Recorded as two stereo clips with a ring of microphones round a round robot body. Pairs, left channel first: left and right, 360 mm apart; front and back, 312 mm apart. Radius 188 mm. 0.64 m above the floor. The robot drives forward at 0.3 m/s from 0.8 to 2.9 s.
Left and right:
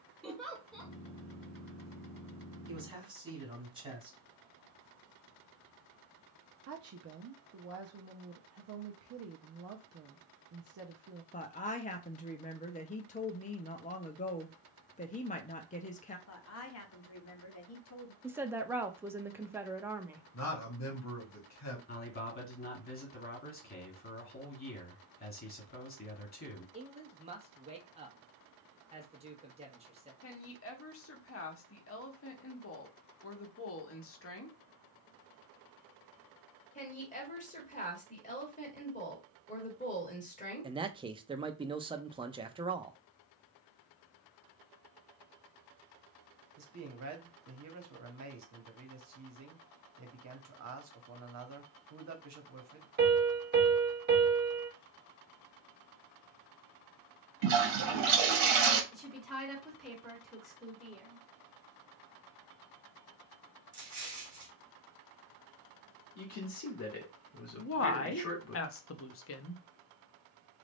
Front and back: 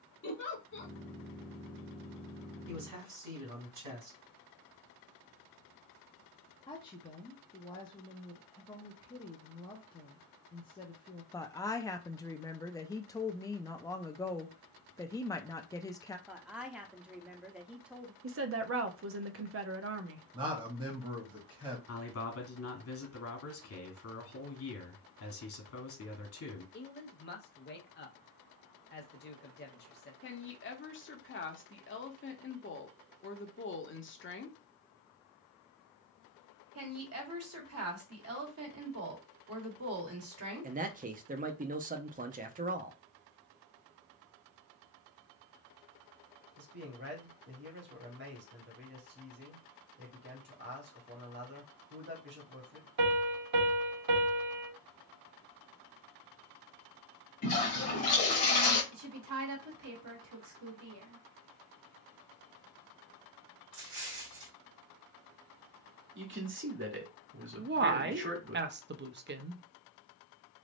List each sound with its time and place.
0.2 s a giggle: 5° left, 1.3 m
2.7 s a man speaking: 165° right, 2.0 m
6.7 s a woman speaking: 65° right, 0.7 m
11.3 s a woman speaking: 60° left, 0.6 m
16.3 s a woman speaking: 95° left, 1.0 m
18.2 s a woman speaking: 170° right, 0.7 m
20.3 s a man speaking: 110° left, 1.5 m
21.9 s a man speaking: 30° left, 1.9 m
26.7 s a man speaking: 30° right, 1.1 m
30.2 s a woman speaking: 45° left, 1.0 m
36.8 s a woman speaking: 155° left, 1.8 m
40.6 s a man speaking: 150° right, 0.5 m
46.6 s a man speaking: 130° right, 1.3 m
53.0 s a piano: 155° right, 1.2 m
57.4 s a toilet flushing: 65° right, 1.3 m
58.9 s a woman speaking: straight behind, 1.7 m
63.7 s an explosion: 160° right, 1.9 m
66.2 s a man speaking: 130° left, 1.8 m
67.6 s a woman speaking: 130° left, 0.7 m